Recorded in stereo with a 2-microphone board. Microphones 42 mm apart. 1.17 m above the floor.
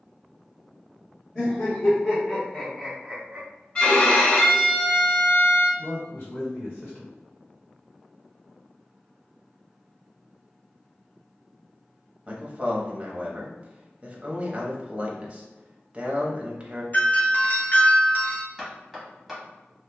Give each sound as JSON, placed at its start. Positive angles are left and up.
{"t": 1.4, "sound": "laughter", "side_deg": 25, "distance_m": 1.3}
{"t": 3.8, "sound": "a violin", "side_deg": 25, "distance_m": 1.1}
{"t": 5.8, "sound": "a man speaking", "side_deg": 40, "distance_m": 2.0}
{"t": 12.3, "sound": "a man speaking", "side_deg": -25, "distance_m": 0.9}
{"t": 16.9, "sound": "a doorbell", "side_deg": 40, "distance_m": 0.6}
{"t": 18.6, "sound": "knocking", "side_deg": 0, "distance_m": 1.4}